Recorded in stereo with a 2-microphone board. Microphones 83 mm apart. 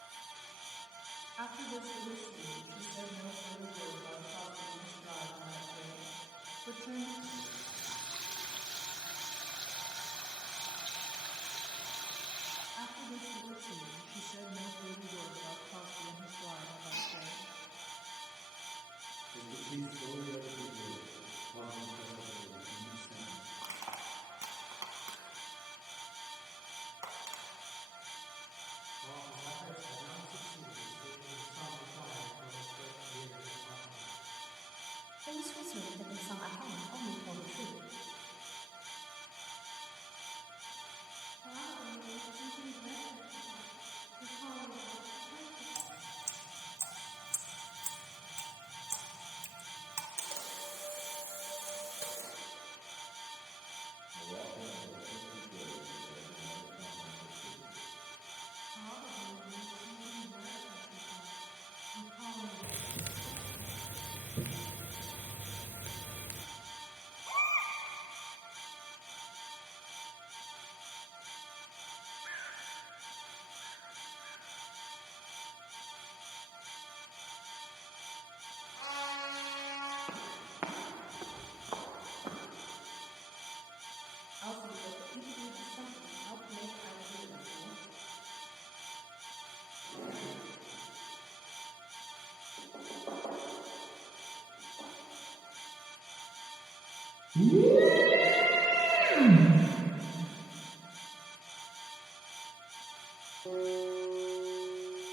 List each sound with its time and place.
1.4 s a woman speaking: 35° right (ahead or behind), 1.7 m
7.2 s a running tap: 10° left (ahead or behind), 1.1 m
12.8 s a woman speaking: 10° left (ahead or behind), 1.3 m
16.9 s a cat meowing: 50° left (ahead or behind), 1.1 m
19.3 s a man speaking: 40° right (ahead or behind), 3 m
23.6 s crushing: 45° right (ahead or behind), 1.1 m
29.0 s a man speaking: 30° right (ahead or behind), 2.5 m
35.3 s a woman speaking: centre (ahead or behind), 1.1 m
41.4 s a woman speaking: 20° left (ahead or behind), 2 m
45.8 s dripping: 35° right (ahead or behind), 0.9 m
50.2 s a camera shutter: 25° left (ahead or behind), 2.5 m
54.1 s a man speaking: 25° right (ahead or behind), 3 m
58.8 s a woman speaking: 5° right (ahead or behind), 1.5 m
62.6 s a thud: 25° right (ahead or behind), 0.8 m
67.3 s a baby crying: 45° left (ahead or behind), 1.1 m
72.2 s a bird: 25° right (ahead or behind), 1.2 m
78.8 s a trumpet: 45° left (ahead or behind), 1.7 m
80.1 s footsteps: 15° right (ahead or behind), 2.5 m; by 82.4 s 75° right (ahead or behind), 2.0 m
84.4 s a woman speaking: 35° right (ahead or behind), 1.1 m
89.8 s a drawer: 35° right (ahead or behind), 4 m
92.6 s knocking: 80° right, 3.5 m
97.3 s a scream: 20° left (ahead or behind), 1.7 m
103.5 s a guitar: 15° left (ahead or behind), 3 m